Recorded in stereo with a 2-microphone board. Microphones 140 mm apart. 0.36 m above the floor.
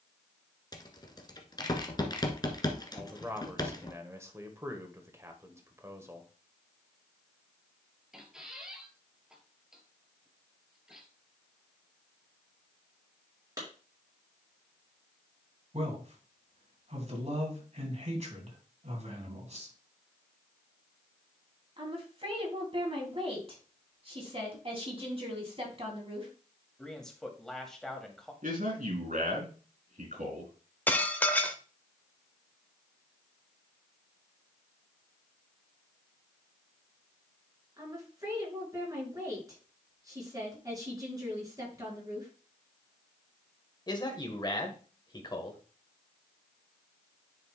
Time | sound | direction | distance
0.7 | a rattle | 30° left (ahead or behind) | 1.2 m
2.9 | a man speaking | 20° right (ahead or behind) | 1.3 m
8.1 | a squeak | 5° right (ahead or behind) | 1.3 m
13.6 | a clap | 25° right (ahead or behind) | 5 m
15.7 | a man speaking | 50° right (ahead or behind) | 3 m
21.8 | a woman speaking | 40° right (ahead or behind) | 3 m
26.8 | a man speaking | 5° left (ahead or behind) | 1.9 m
28.4 | a man speaking | 75° right (ahead or behind) | 3.5 m
30.9 | dishes clattering | 10° left (ahead or behind) | 0.7 m
37.8 | a woman speaking | 25° right (ahead or behind) | 4.5 m
43.9 | a man speaking | 30° left (ahead or behind) | 1.6 m